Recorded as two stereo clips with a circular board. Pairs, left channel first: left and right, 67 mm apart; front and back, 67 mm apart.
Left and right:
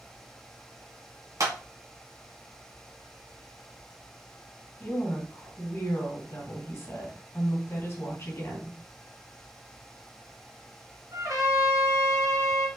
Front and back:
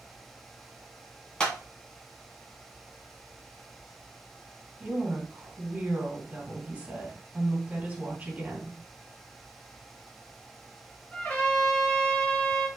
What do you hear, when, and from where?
1.4 s a clap: 75° right, 1.4 m
4.8 s a woman speaking: 125° left, 1.8 m
11.1 s a trumpet: 65° right, 2 m